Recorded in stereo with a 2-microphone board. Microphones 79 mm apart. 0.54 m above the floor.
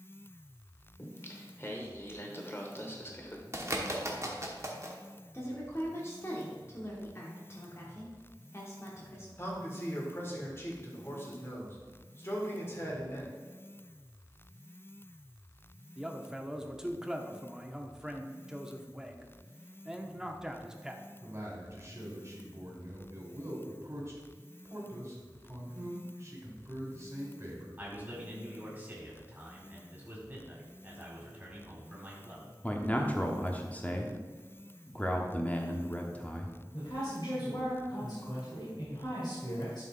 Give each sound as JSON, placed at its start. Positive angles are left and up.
{"t": 1.0, "sound": "singing", "side_deg": 30, "distance_m": 1.0}
{"t": 3.5, "sound": "a bird", "side_deg": -35, "distance_m": 1.1}
{"t": 5.3, "sound": "a woman speaking", "side_deg": 35, "distance_m": 1.2}
{"t": 9.4, "sound": "a man speaking", "side_deg": 35, "distance_m": 1.9}
{"t": 16.0, "sound": "a man speaking", "side_deg": -10, "distance_m": 0.7}
{"t": 21.2, "sound": "a man speaking", "side_deg": -35, "distance_m": 1.6}
{"t": 27.8, "sound": "a man speaking", "side_deg": -20, "distance_m": 1.8}
{"t": 32.6, "sound": "a man speaking", "side_deg": 20, "distance_m": 0.8}
{"t": 36.7, "sound": "a woman speaking", "side_deg": 70, "distance_m": 2.5}